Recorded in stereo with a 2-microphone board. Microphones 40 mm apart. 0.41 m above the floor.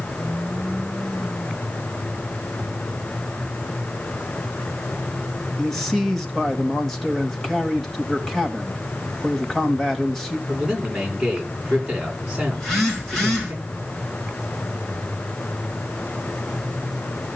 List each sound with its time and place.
5.6 s a man speaking: 10° left (ahead or behind), 2.5 m
10.5 s a man speaking: 15° right (ahead or behind), 9.5 m
12.5 s a phone buzzing: 15° left (ahead or behind), 5.5 m